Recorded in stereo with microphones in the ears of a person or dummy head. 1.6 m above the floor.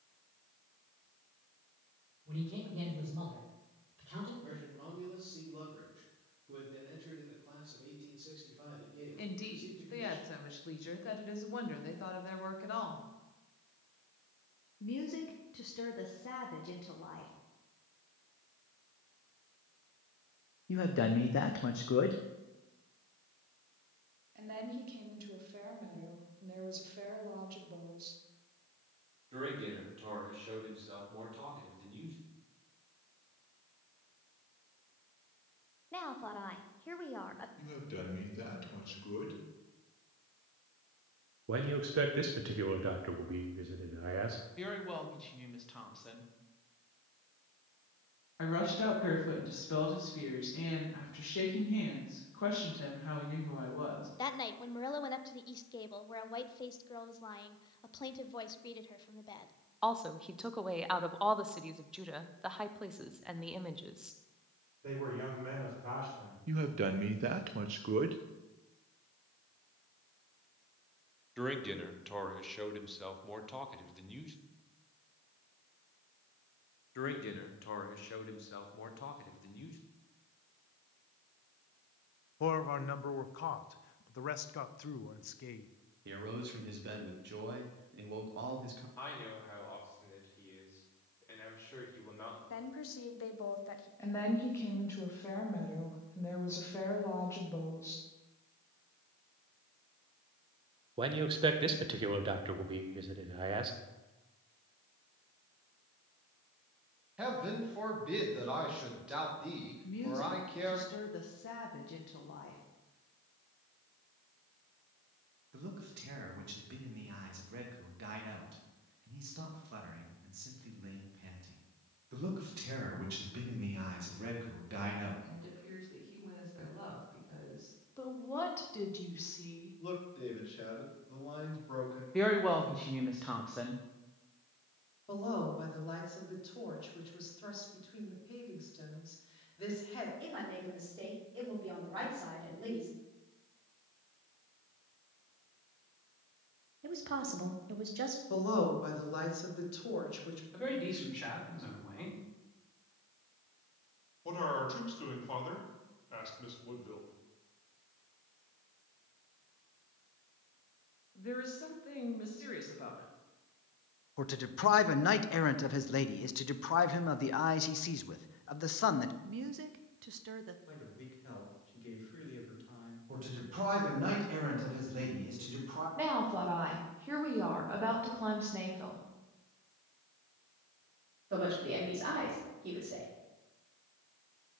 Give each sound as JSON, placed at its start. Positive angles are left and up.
{"t": 2.2, "sound": "a man speaking", "side_deg": -35, "distance_m": 4.5}
{"t": 4.4, "sound": "a man speaking", "side_deg": -30, "distance_m": 3.0}
{"t": 9.2, "sound": "a woman speaking", "side_deg": 60, "distance_m": 1.2}
{"t": 14.8, "sound": "a woman speaking", "side_deg": 50, "distance_m": 0.9}
{"t": 20.7, "sound": "a man speaking", "side_deg": 60, "distance_m": 0.6}
{"t": 24.4, "sound": "a woman speaking", "side_deg": -55, "distance_m": 1.6}
{"t": 29.3, "sound": "a man speaking", "side_deg": -35, "distance_m": 3.0}
{"t": 35.9, "sound": "a woman speaking", "side_deg": 5, "distance_m": 0.8}
{"t": 37.6, "sound": "a man speaking", "side_deg": 55, "distance_m": 3.0}
{"t": 41.5, "sound": "a man speaking", "side_deg": -75, "distance_m": 0.7}
{"t": 44.6, "sound": "a woman speaking", "side_deg": 0, "distance_m": 1.2}
{"t": 48.4, "sound": "a woman speaking", "side_deg": 80, "distance_m": 1.5}
{"t": 54.2, "sound": "a woman speaking", "side_deg": 20, "distance_m": 0.6}
{"t": 59.8, "sound": "a woman speaking", "side_deg": -5, "distance_m": 0.6}
{"t": 64.8, "sound": "a man speaking", "side_deg": -45, "distance_m": 4.5}
{"t": 66.5, "sound": "a man speaking", "side_deg": -40, "distance_m": 0.6}
{"t": 71.4, "sound": "a man speaking", "side_deg": 0, "distance_m": 0.9}
{"t": 77.0, "sound": "a man speaking", "side_deg": 60, "distance_m": 1.0}
{"t": 82.4, "sound": "a man speaking", "side_deg": 55, "distance_m": 0.5}
{"t": 86.0, "sound": "a man speaking", "side_deg": -60, "distance_m": 1.1}
{"t": 89.0, "sound": "a man speaking", "side_deg": 15, "distance_m": 3.0}
{"t": 92.5, "sound": "a woman speaking", "side_deg": 75, "distance_m": 1.0}
{"t": 94.0, "sound": "a woman speaking", "side_deg": 15, "distance_m": 1.8}
{"t": 101.0, "sound": "a man speaking", "side_deg": -35, "distance_m": 0.9}
{"t": 107.2, "sound": "a man speaking", "side_deg": -5, "distance_m": 1.9}
{"t": 109.8, "sound": "a woman speaking", "side_deg": 65, "distance_m": 1.0}
{"t": 115.5, "sound": "a man speaking", "side_deg": -60, "distance_m": 1.7}
{"t": 122.1, "sound": "a man speaking", "side_deg": -55, "distance_m": 2.0}
{"t": 125.2, "sound": "a woman speaking", "side_deg": -40, "distance_m": 5.0}
{"t": 128.0, "sound": "a woman speaking", "side_deg": 15, "distance_m": 1.5}
{"t": 129.8, "sound": "a man speaking", "side_deg": 30, "distance_m": 3.0}
{"t": 132.1, "sound": "a woman speaking", "side_deg": 0, "distance_m": 0.7}
{"t": 135.1, "sound": "a woman speaking", "side_deg": 30, "distance_m": 3.0}
{"t": 140.2, "sound": "a woman speaking", "side_deg": -25, "distance_m": 4.0}
{"t": 146.8, "sound": "a woman speaking", "side_deg": -55, "distance_m": 1.0}
{"t": 148.3, "sound": "a woman speaking", "side_deg": 90, "distance_m": 1.8}
{"t": 150.5, "sound": "a man speaking", "side_deg": 0, "distance_m": 3.0}
{"t": 154.2, "sound": "a man speaking", "side_deg": 30, "distance_m": 2.5}
{"t": 161.2, "sound": "a woman speaking", "side_deg": 45, "distance_m": 1.5}
{"t": 164.2, "sound": "a man speaking", "side_deg": 65, "distance_m": 0.6}
{"t": 169.2, "sound": "a woman speaking", "side_deg": -65, "distance_m": 0.6}
{"t": 170.7, "sound": "a man speaking", "side_deg": 75, "distance_m": 2.5}
{"t": 173.1, "sound": "a man speaking", "side_deg": -45, "distance_m": 2.0}
{"t": 176.0, "sound": "a woman speaking", "side_deg": -15, "distance_m": 1.8}
{"t": 181.3, "sound": "a woman speaking", "side_deg": -50, "distance_m": 3.5}